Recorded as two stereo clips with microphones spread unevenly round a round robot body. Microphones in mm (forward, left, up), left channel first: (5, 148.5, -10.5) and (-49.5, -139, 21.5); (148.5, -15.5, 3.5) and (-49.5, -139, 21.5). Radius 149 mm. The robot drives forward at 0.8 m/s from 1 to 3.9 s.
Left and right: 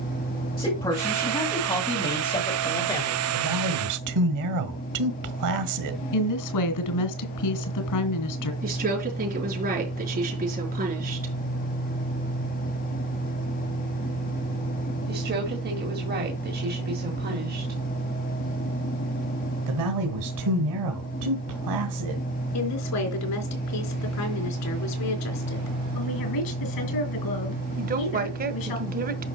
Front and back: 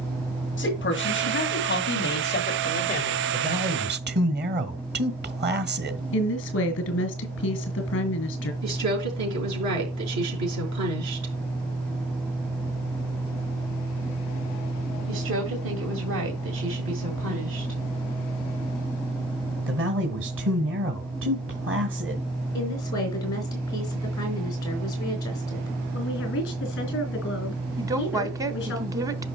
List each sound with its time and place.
0.6 s a man speaking: 10° left, 2.5 m; by 3.2 s 30° left, 1.3 m
3.3 s a man speaking: 90° right, 1.6 m; by 6.0 s 110° right, 1.6 m
6.1 s a woman speaking: 70° left, 2.5 m
8.6 s a woman speaking: 165° right, 5 m
15.1 s a woman speaking: 155° right, 2.0 m
19.7 s a man speaking: 120° right, 2 m
22.5 s a woman speaking: 110° left, 3.5 m
25.9 s a woman speaking: 80° left, 4.5 m
27.8 s a woman speaking: 85° right, 1.1 m